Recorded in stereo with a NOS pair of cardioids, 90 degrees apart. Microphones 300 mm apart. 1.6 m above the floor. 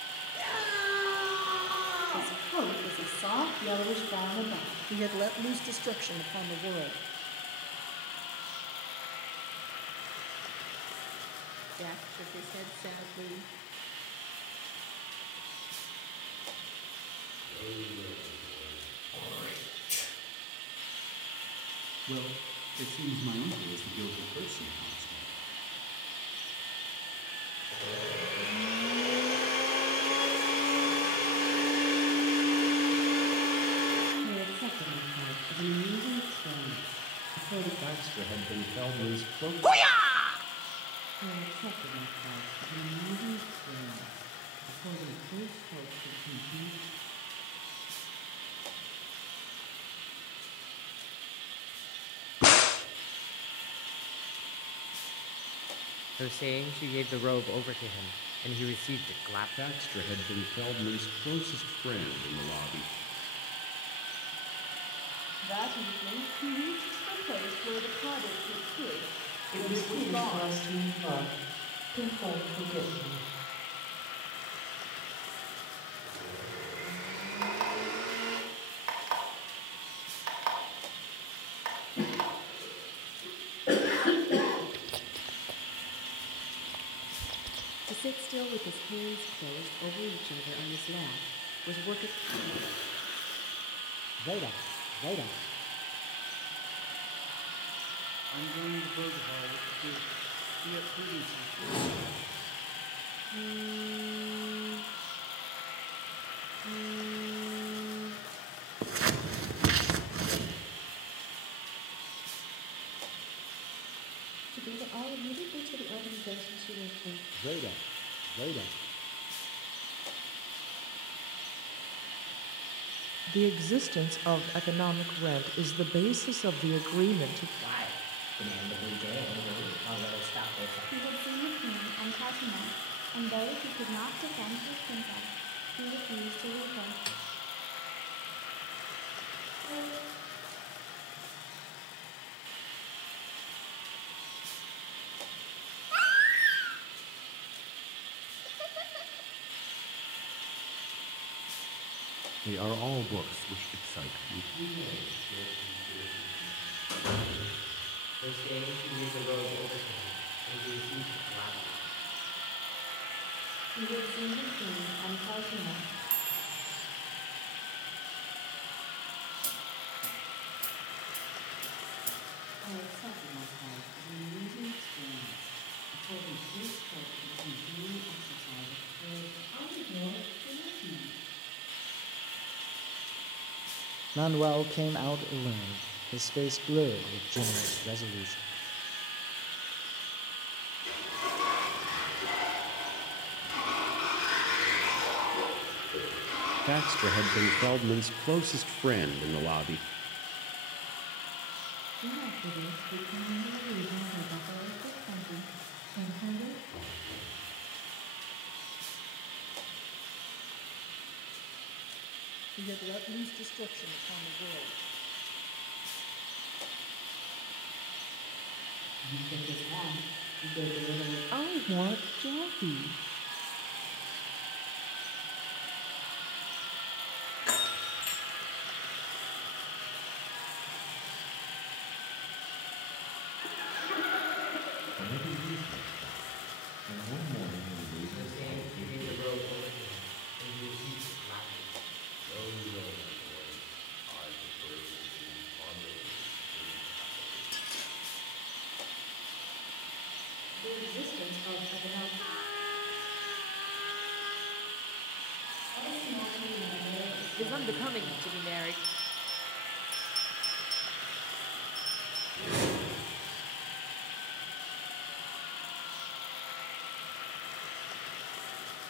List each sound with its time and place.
0.3 s a scream: 5° right, 5.5 m
2.1 s a woman speaking: 20° left, 3 m
4.9 s a woman speaking: 35° right, 1.0 m
11.8 s a woman speaking: 40° right, 1.3 m
17.4 s a man speaking: 25° right, 8 m
19.1 s throat clearing: 25° left, 4.5 m
22.1 s a man speaking: 40° right, 1.8 m
27.7 s a blender: 30° left, 5.5 m
34.2 s a woman speaking: 35° right, 1.8 m
37.8 s a man speaking: 15° right, 2.5 m
39.6 s a shout: straight ahead, 0.5 m
41.2 s a woman speaking: 55° right, 1.7 m
52.4 s a crack: 70° left, 0.7 m
56.2 s a man speaking: 40° left, 0.5 m
59.6 s a man speaking: 35° left, 1.2 m
65.4 s a woman speaking: 10° left, 3 m
69.5 s a woman speaking: 5° left, 6.5 m
76.0 s a blender: 70° right, 4 m
77.4 s an alarm clock: 65° right, 4 m
82.0 s a cough: 25° left, 8 m
84.7 s chewing: 70° right, 0.6 m
87.9 s a woman speaking: 40° left, 1.1 m
92.2 s a splash: 50° left, 1.6 m
94.2 s a man speaking: 15° left, 0.8 m
98.3 s a man speaking: 65° right, 1.3 m
101.6 s a whoosh: 15° left, 2.5 m
103.3 s a phone buzzing: 20° right, 1.2 m
108.8 s scissors: 45° right, 1.3 m
114.5 s a woman speaking: 15° right, 2.0 m
117.3 s a man speaking: 20° left, 0.6 m
123.3 s a woman speaking: 60° right, 0.7 m
127.6 s a man speaking: 20° right, 3.5 m
130.9 s a woman speaking: 65° right, 1.5 m
137.1 s a snare drum: 15° left, 1.2 m
139.6 s a violin: 15° right, 7 m
145.9 s a baby crying: 55° right, 2.5 m
148.4 s laughter: 10° right, 1.0 m
152.4 s a man speaking: 5° right, 0.9 m
154.5 s a man speaking: 65° right, 4 m
156.9 s a door slam: 60° left, 6 m
158.2 s a man speaking: 50° left, 6.5 m
163.8 s a woman speaking: 10° left, 5 m
166.1 s a chime: 70° right, 0.6 m
169.4 s a dropped coin: 30° right, 3.5 m
172.6 s a woman speaking: 15° left, 5.5 m
179.5 s a woman speaking: 55° left, 4 m
184.2 s a man speaking: 10° right, 0.6 m
187.3 s writing: 50° right, 8.5 m
190.8 s a sliding door: 65° left, 5 m
196.7 s a man speaking: 30° right, 0.6 m
202.0 s a woman speaking: 65° right, 1.4 m
206.7 s knocking: 60° left, 8 m
212.6 s a woman speaking: 30° left, 1.6 m
219.0 s a woman speaking: 5° right, 6 m
221.3 s a woman speaking: 20° right, 1.0 m
227.4 s a bell: 60° left, 3.5 m
233.4 s laughter: 30° left, 1.2 m
235.0 s a man speaking: 25° left, 2.5 m
238.1 s a man speaking: 45° left, 6.5 m
242.2 s a man speaking: 10° left, 6.5 m
247.5 s dishes clattering: 30° left, 2.5 m
250.6 s a woman speaking: 50° right, 4 m
252.2 s a trumpet: 45° left, 1.0 m
255.7 s a woman speaking: 65° right, 8 m
257.4 s a woman speaking: 5° right, 1.0 m
258.8 s a bell: 15° right, 4.5 m
262.4 s a whoosh: 40° right, 3.5 m